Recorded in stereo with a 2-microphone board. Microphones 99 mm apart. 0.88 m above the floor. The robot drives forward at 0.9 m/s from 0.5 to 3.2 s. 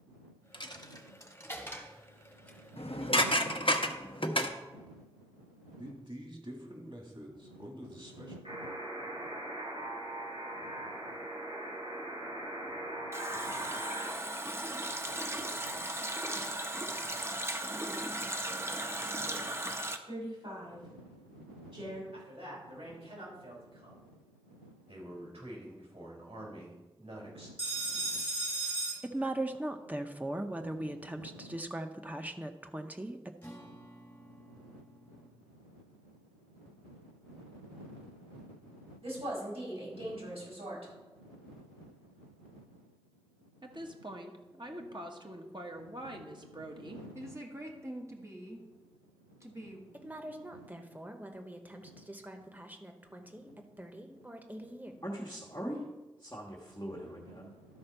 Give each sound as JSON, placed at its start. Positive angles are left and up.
{"t": 0.5, "sound": "a dropped coin", "side_deg": 55, "distance_m": 0.7}
{"t": 2.8, "sound": "dishes clattering", "side_deg": 80, "distance_m": 0.7}
{"t": 5.8, "sound": "a man speaking", "side_deg": -60, "distance_m": 2.0}
{"t": 8.4, "sound": "a buzzer", "side_deg": -75, "distance_m": 4.5}
{"t": 13.1, "sound": "a running tap", "side_deg": -25, "distance_m": 0.6}
{"t": 20.1, "sound": "a woman speaking", "side_deg": -70, "distance_m": 3.0}
{"t": 22.1, "sound": "a man speaking", "side_deg": -80, "distance_m": 5.0}
{"t": 24.9, "sound": "a man speaking", "side_deg": -80, "distance_m": 4.5}
{"t": 27.6, "sound": "a bell", "side_deg": -75, "distance_m": 3.5}
{"t": 29.0, "sound": "a woman speaking", "side_deg": -15, "distance_m": 0.6}
{"t": 33.4, "sound": "a guitar", "side_deg": 20, "distance_m": 2.0}
{"t": 39.0, "sound": "a woman speaking", "side_deg": -75, "distance_m": 4.5}
{"t": 43.6, "sound": "a woman speaking", "side_deg": -50, "distance_m": 1.2}
{"t": 47.1, "sound": "a woman speaking", "side_deg": -30, "distance_m": 1.7}
{"t": 49.9, "sound": "a woman speaking", "side_deg": -20, "distance_m": 0.9}
{"t": 55.0, "sound": "a man speaking", "side_deg": 30, "distance_m": 1.4}